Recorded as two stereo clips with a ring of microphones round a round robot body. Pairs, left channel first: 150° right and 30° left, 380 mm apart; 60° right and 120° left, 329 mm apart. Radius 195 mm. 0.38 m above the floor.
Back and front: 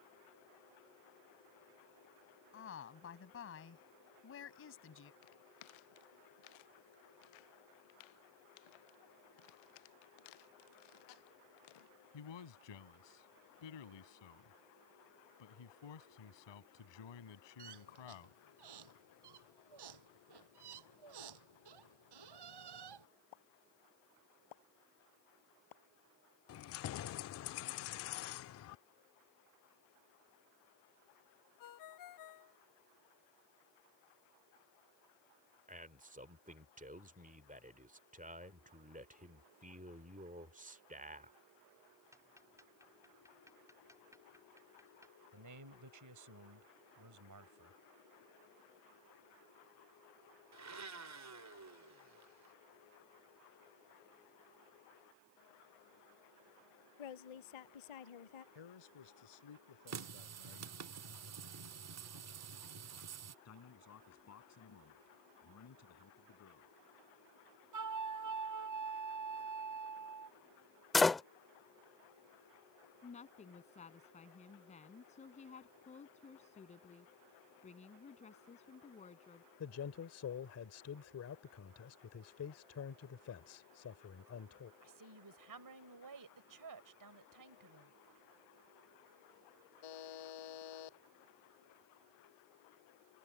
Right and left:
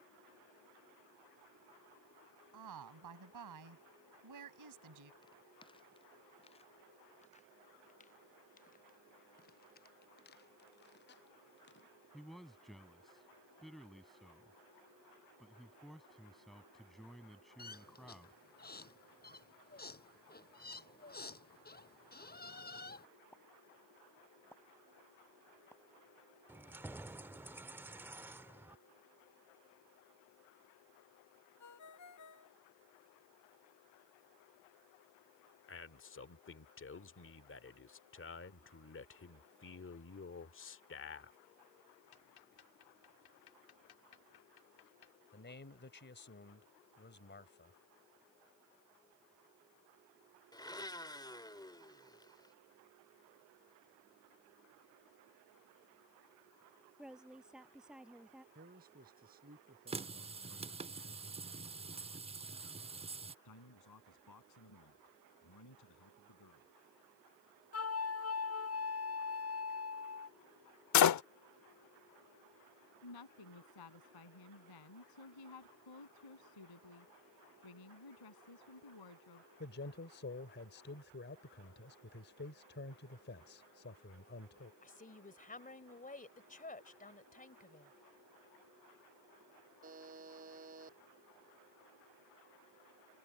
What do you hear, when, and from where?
2.5 s a woman speaking: 155° left
5.2 s footsteps: 140° right; by 11.9 s 125° right
12.1 s a man speaking: 150° right
17.6 s a squeak: straight ahead
23.3 s a pop: 145° right
26.5 s keys jangling: 160° right
31.6 s a ringtone: 110° right
35.7 s a man speaking: 30° right
42.1 s ticking: 55° right
45.3 s a man speaking: 5° right
50.5 s a blender: 15° left
57.0 s a woman speaking: 150° right
58.5 s a man speaking: 170° right
59.9 s a running tap: 55° left
63.5 s a man speaking: 100° right
67.7 s a flute: 15° right
70.9 s a door slam: 60° right
73.0 s a woman speaking: 75° right
79.6 s a man speaking: 110° right
84.8 s a woman speaking: 5° left
89.8 s a buzzer: 170° right